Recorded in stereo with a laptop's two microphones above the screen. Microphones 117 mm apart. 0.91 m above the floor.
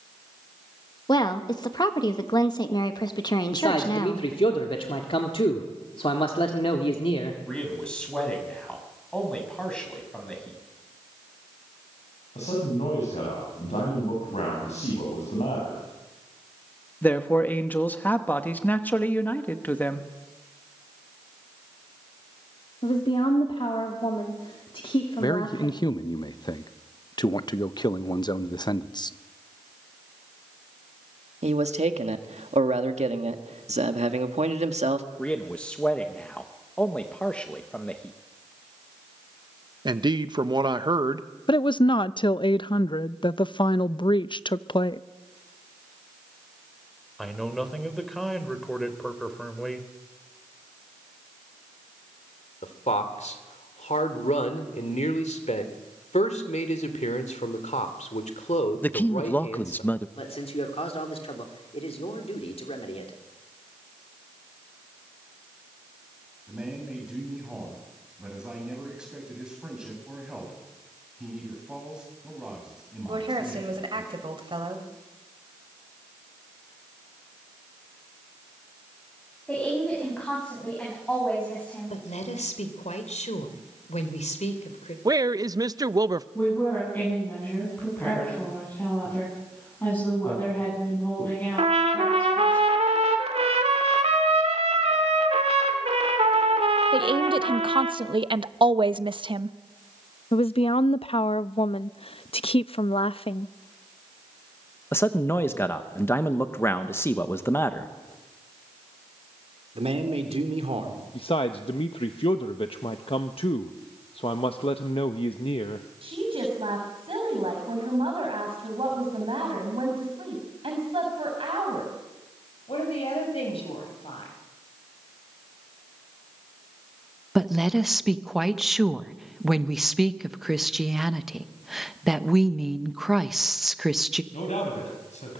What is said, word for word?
Well, it's the property of the Glen Saint Mary Presbyterian Church now. Besides, Dmitri Fyodorovich might come too, so I must let him know he is near. Rita was sweating now, only partially from the heat. A sudden noise got up, and Diamond looked round to see what was the matter. Therefore angels have bodies naturally united to them. It was beyond the power of woman to keep from Very laughing. Inhuman, you may think, to want to go killing one's own descendants. He was taking it, or rather getting it, Zeb having appointed himself. Rian was sweating now, only partially from the heat. Indeed, from what I heard. But it was not till eight hundred that the final breach took place. I know nothing of the kind, retorted Perker firmly. The fox, hard run and nearly spent, first made his appearance from the copse which clothed the, the King right of Lachlan's mother. But since you have caused all this trouble, it is your duty to remedy it. The man may do me harm, but as I never expected his friendship or help, he neither falls nor rises in my Lord Harrison was an active old fellow. They aimed at him constantly and always missed him. But let us be quite sure when we speak of Christmas. Where is Mister Wilberforce? We were at any measure prepared for it, however, as the weather had been holding out. They aimed at him constantly and always missed him. It was beyond the power of woman to keep from laughing. A sudden noise got up, and Diamond looked round to see what was the matter. The man may do me harm. Besides, Dmitri Fyodorovich might come too, so I must let him know he is near. She just laughed silly-like when her mother asked her what was the matter and went to sleep, and slept for hours. What are the other things you were implying? But let us be quite sure, when we speak of Christianity, that we mean Christ's Christian... No doubt of it.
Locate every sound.
1.1 s a woman speaking: 40° left (ahead or behind), 1.4 m
3.5 s a man speaking: 50° left (ahead or behind), 1.9 m
7.5 s a man speaking: 10° left (ahead or behind), 6.5 m
12.3 s a man speaking: 70° left (ahead or behind), 8 m
17.0 s a man speaking: 15° left (ahead or behind), 1.1 m
22.8 s a woman speaking: 45° left (ahead or behind), 2.5 m
25.2 s a man speaking: 40° left (ahead or behind), 0.8 m
31.4 s a man speaking: 70° right (ahead or behind), 1.7 m
35.2 s a man speaking: 10° left (ahead or behind), 1.0 m
39.9 s a man speaking: 40° right (ahead or behind), 0.9 m
41.5 s a woman speaking: 45° left (ahead or behind), 0.5 m
47.2 s a man speaking: centre (ahead or behind), 3.5 m
52.6 s a man speaking: 80° left, 2.5 m
58.8 s a man speaking: 15° left (ahead or behind), 0.6 m
60.2 s a man speaking: 60° left (ahead or behind), 3 m
66.5 s a man speaking: 5° right (ahead or behind), 6.5 m
73.1 s a woman speaking: 45° right (ahead or behind), 5 m
79.5 s a woman speaking: 10° left (ahead or behind), 8 m
81.9 s a woman speaking: 80° left, 3 m
85.0 s a woman speaking: 30° right (ahead or behind), 0.6 m
86.3 s a woman speaking: 15° left (ahead or behind), 9 m
91.6 s a trumpet: 60° right (ahead or behind), 2.5 m
96.9 s a woman speaking: 45° right (ahead or behind), 0.8 m
100.3 s a woman speaking: 55° left (ahead or behind), 0.6 m
104.9 s a man speaking: 20° left (ahead or behind), 0.9 m
109.8 s a man speaking: 60° right (ahead or behind), 3 m
111.1 s a man speaking: 50° left (ahead or behind), 0.9 m
116.0 s a woman speaking: 50° right (ahead or behind), 6 m
122.7 s a woman speaking: 55° left (ahead or behind), 6.5 m
127.3 s a woman speaking: centre (ahead or behind), 1.1 m
134.3 s a man speaking: 85° left, 5 m